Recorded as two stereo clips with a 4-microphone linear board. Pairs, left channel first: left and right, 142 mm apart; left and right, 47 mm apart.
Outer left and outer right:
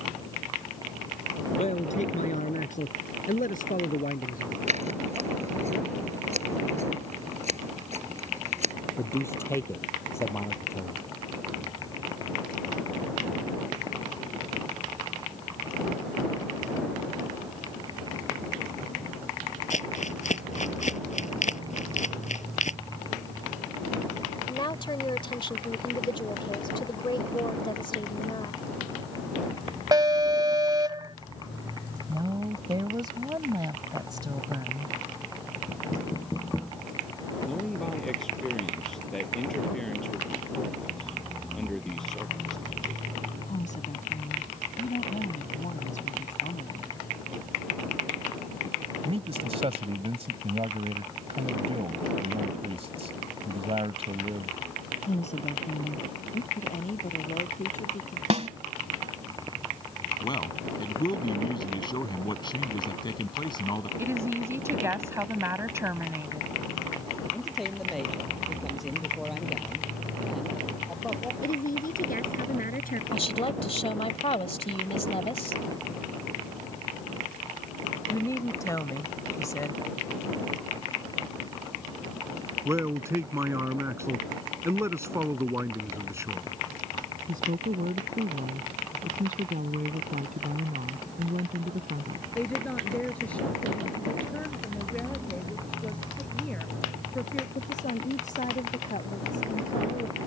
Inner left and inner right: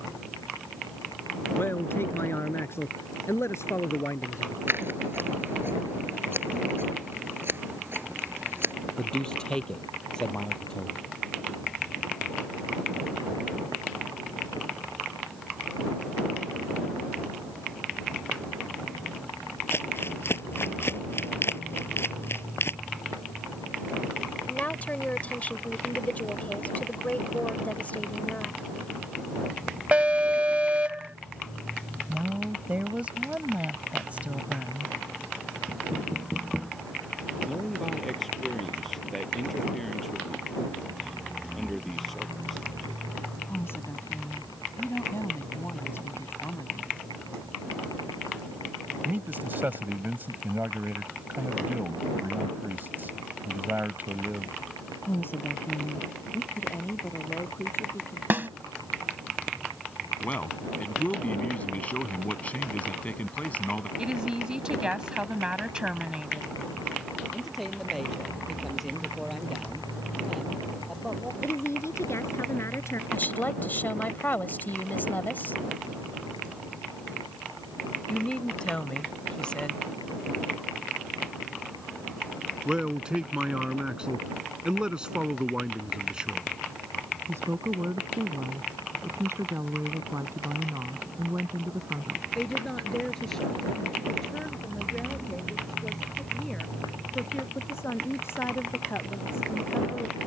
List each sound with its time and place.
1.6 s a man speaking: 55° left (ahead or behind); by 4.6 s 75° left (ahead or behind)
4.7 s scissors: 55° right (ahead or behind)
9.0 s a man speaking: 20° left (ahead or behind)
19.7 s crumpling: 60° left (ahead or behind)
24.5 s a woman speaking: 35° left (ahead or behind)
29.9 s an alarm: 30° right (ahead or behind)
32.1 s a woman speaking: 30° right (ahead or behind)
35.7 s knocking: 5° left (ahead or behind)
37.5 s a man speaking: 5° left (ahead or behind)
43.5 s a woman speaking: 60° left (ahead or behind)
49.0 s a man speaking: 45° right (ahead or behind)
55.0 s a woman speaking: 50° left (ahead or behind)
56.5 s a woman speaking: 60° left (ahead or behind)
58.3 s a snare drum: 50° right (ahead or behind)
60.2 s a man speaking: 30° left (ahead or behind)
64.0 s a woman speaking: 20° right (ahead or behind)
67.3 s a man speaking: centre (ahead or behind)
71.4 s a woman speaking: 80° left
73.1 s a woman speaking: 45° left (ahead or behind)
78.1 s a woman speaking: 25° left (ahead or behind)
82.7 s a man speaking: 20° right (ahead or behind)
87.3 s a woman speaking: 70° right (ahead or behind)
92.3 s a woman speaking: 10° left (ahead or behind)
97.5 s a woman speaking: 60° left (ahead or behind)